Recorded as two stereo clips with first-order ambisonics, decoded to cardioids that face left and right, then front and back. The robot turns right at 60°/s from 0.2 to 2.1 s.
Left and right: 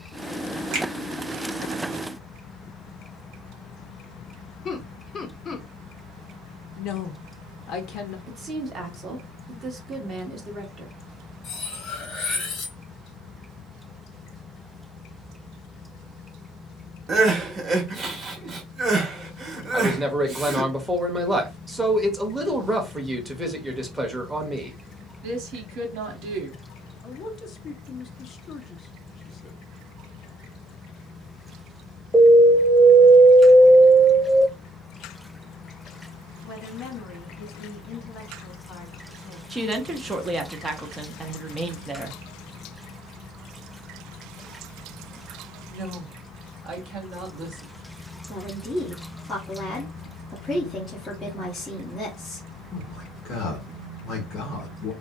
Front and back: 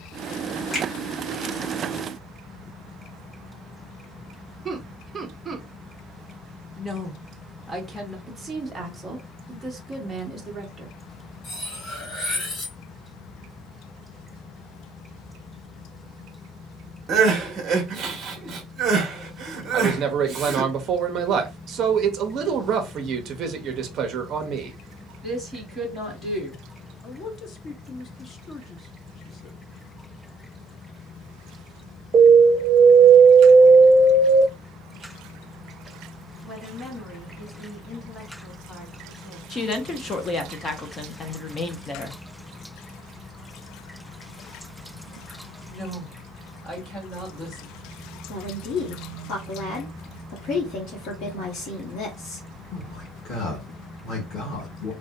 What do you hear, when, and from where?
0.7 s a finger snap: 85° right, 1.5 m; by 0.9 s 80° right, 1.5 m
4.7 s laughter: 125° left, 0.5 m
6.8 s a woman speaking: 85° left, 0.6 m
8.3 s a woman speaking: 115° right, 0.9 m
11.4 s cutlery clinking: 45° left, 1.7 m
17.1 s crying: 135° right, 1.0 m
19.7 s a man speaking: 165° right, 0.7 m
25.2 s a woman speaking: 85° right, 1.3 m
27.0 s a man speaking: 40° left, 0.6 m
32.1 s an alarm: 170° right, 1.0 m
36.4 s a woman speaking: 70° left, 1.5 m
39.5 s a woman speaking: 25° right, 0.5 m
45.7 s a woman speaking: 65° right, 1.4 m
48.3 s a woman speaking: 10° left, 1.2 m
52.7 s a man speaking: 45° left, 1.2 m